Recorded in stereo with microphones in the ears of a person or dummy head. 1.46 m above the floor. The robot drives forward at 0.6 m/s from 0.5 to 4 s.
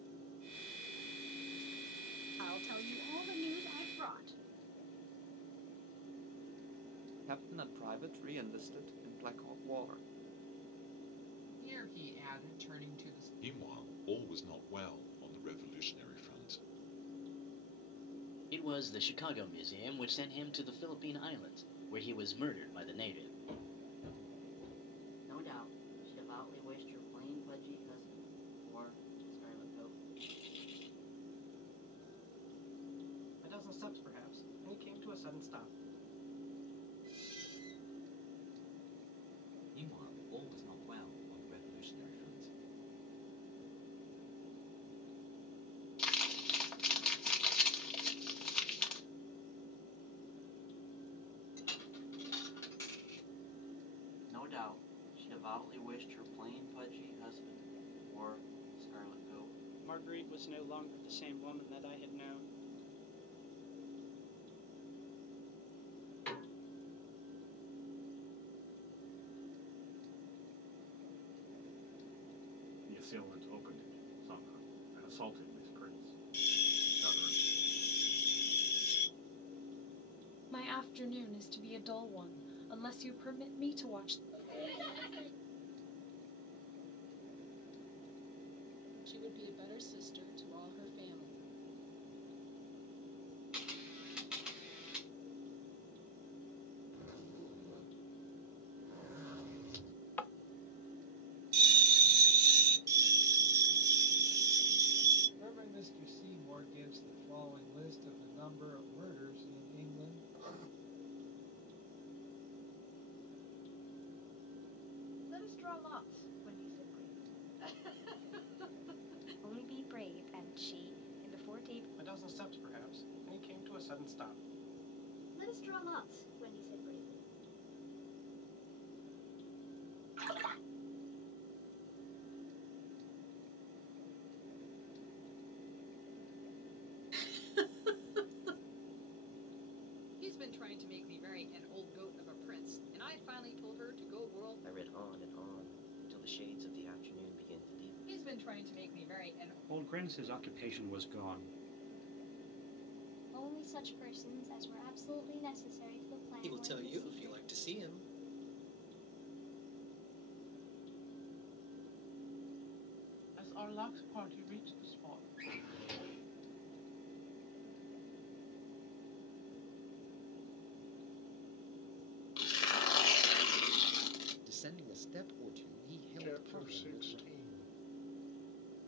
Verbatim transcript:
I'll tell you all the news I've brought. Captain and Private re-enlisted in Blackhawk Water. Here he added, turning to the... Meanwhile, all was not well on the revolutionary front. It was the Chicago Museum which sent him to the Philippine Islands, where he was murdered by the native. No doubt, she devoutly wished her plain pudgy cousin wore a scarlet coat. A dozen steps, perhaps, and he came to a sudden stop. Meanwhile, all was not well on the revolutionary front. No doubt, she devoutly wished her plain, pudgy husband wore a scarlet coat. Marguerite was no longer the same woman that I had known. The assailant opened it somehow and assaulted Miss Prince. Shuddering. My afternoon is to be a dull one, unless you permit me to watch. She would be a better sister to all her family. Reverend Mister Seymour gives the following list of the number of murders in England. Let us draw lots, Wendy said gravely. Only be brave, added she, in the forte... A dozen steps, perhaps, and he came to a sudden stop. Let us draw lots, Wendy said bravely. He's been trying to make me marry an old goat of a prince, and I finally told her to go whirl... I read on and on, till the shades of the afternoon began to deepen. He's been trying to make me marry an... Old Grannis's occupation was gone. Only such persons as were absolutely necessary to the plan. He will tell you if you like to see him. As Arloc's party reached the spot... Descending a step or two, he held Chapter sixteen.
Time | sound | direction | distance
2.4 | a woman speaking | 70° right (ahead or behind) | 0.6 m
7.3 | a man speaking | 45° right (ahead or behind) | 0.6 m
11.6 | a woman speaking | 15° right (ahead or behind) | 1.9 m
13.4 | a man speaking | 55° left (ahead or behind) | 0.8 m
18.5 | a man speaking | 25° left (ahead or behind) | 1.0 m
23.5 | footsteps | 30° right (ahead or behind) | 2 m
25.2 | a man speaking | 15° left (ahead or behind) | 2 m
30.2 | keys jangling | 30° left (ahead or behind) | 1.2 m
33.4 | a man speaking | 10° right (ahead or behind) | 2.5 m
37.0 | a squeak | 25° right (ahead or behind) | 1.7 m
39.7 | a man speaking | 40° right (ahead or behind) | 1.4 m
46.0 | crumpling | 10° left (ahead or behind) | 1.0 m
51.6 | a dropped coin | 15° left (ahead or behind) | 2.5 m
54.3 | a man speaking | 5° left (ahead or behind) | 2.5 m
59.8 | a man speaking | 40° left (ahead or behind) | 0.9 m
66.3 | a snare drum | 5° left (ahead or behind) | 2.5 m
72.9 | a man speaking | 35° right (ahead or behind) | 0.6 m
76.3 | a bell | 45° left (ahead or behind) | 0.8 m
80.5 | a woman speaking | 5° left (ahead or behind) | 1.2 m
84.3 | laughter | 5° right (ahead or behind) | 3 m
89.1 | a woman speaking | 20° right (ahead or behind) | 0.8 m
93.5 | a camera shutter | 10° right (ahead or behind) | 2 m
96.9 | a zipper | 15° right (ahead or behind) | 1.7 m
100.2 | tapping | 10° left (ahead or behind) | 0.5 m
101.5 | a bell | 45° right (ahead or behind) | 1.1 m
102.9 | a bell | 15° right (ahead or behind) | 0.5 m
105.4 | a man speaking | 15° right (ahead or behind) | 1.9 m
110.3 | writing | 45° right (ahead or behind) | 1.2 m
115.3 | a woman speaking | 5° left (ahead or behind) | 1.9 m
117.6 | a giggle | 10° right (ahead or behind) | 3 m
119.4 | a woman speaking | 5° right (ahead or behind) | 0.6 m
122.0 | a man speaking | centre (ahead or behind) | 2 m
125.3 | a woman speaking | 30° left (ahead or behind) | 1.4 m
130.2 | a splash | 40° right (ahead or behind) | 0.6 m
137.1 | a giggle | 60° right (ahead or behind) | 0.8 m
140.2 | a woman speaking | 5° right (ahead or behind) | 0.8 m
144.6 | a man speaking | 10° left (ahead or behind) | 1.5 m
148.1 | a woman speaking | 5° left (ahead or behind) | 2 m
149.7 | a man speaking | 50° right (ahead or behind) | 0.7 m
153.3 | a woman speaking | 20° left (ahead or behind) | 1.0 m
156.4 | a man speaking | 30° right (ahead or behind) | 1.5 m
163.4 | a woman speaking | 10° left (ahead or behind) | 2 m
165.4 | a drawer | centre (ahead or behind) | 1.5 m
172.4 | tearing paper | 30° left (ahead or behind) | 1.2 m
174.5 | a man speaking | 35° right (ahead or behind) | 0.5 m
176.2 | a man speaking | 45° left (ahead or behind) | 0.9 m